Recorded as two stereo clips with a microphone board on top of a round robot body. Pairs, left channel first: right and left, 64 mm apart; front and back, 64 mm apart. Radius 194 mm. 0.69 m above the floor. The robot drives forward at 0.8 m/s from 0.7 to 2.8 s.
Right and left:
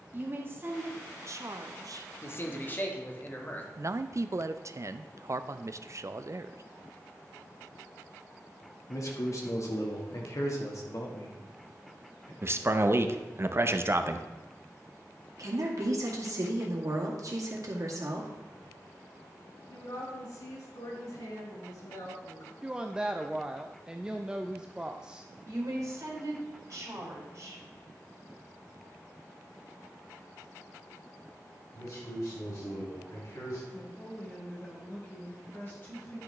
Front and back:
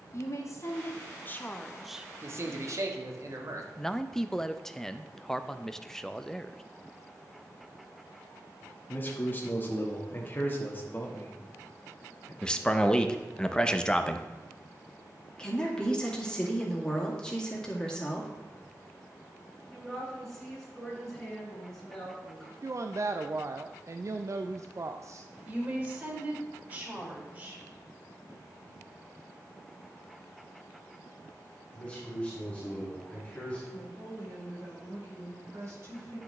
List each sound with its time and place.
0.1 s a woman speaking: 35° left, 1.2 m; by 2.1 s 105° left, 0.8 m
2.2 s a man speaking: 135° right, 1.1 m; by 3.7 s 150° right, 1.5 m
3.8 s a man speaking: 80° left, 0.6 m
8.9 s a man speaking: 60° right, 1.4 m
12.4 s a man speaking: 70° left, 0.8 m
15.4 s a woman speaking: 75° left, 2 m
19.7 s a woman speaking: 85° right, 4 m
22.6 s a woman speaking: 165° left, 0.6 m
25.5 s a woman speaking: 120° left, 3.5 m
31.7 s a man speaking: 70° right, 3 m
33.7 s a woman speaking: 140° right, 4.5 m